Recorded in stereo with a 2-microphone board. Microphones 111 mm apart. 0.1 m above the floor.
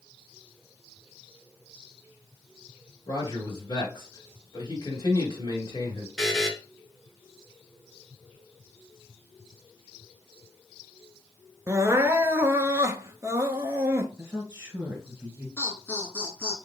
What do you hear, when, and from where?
3.1 s a man speaking: 40° left (ahead or behind), 2.5 m
6.2 s a buzzer: centre (ahead or behind), 1.3 m
11.7 s crying: 25° right (ahead or behind), 0.5 m
14.2 s a woman speaking: 15° right (ahead or behind), 1.4 m
15.6 s laughter: 25° left (ahead or behind), 1.3 m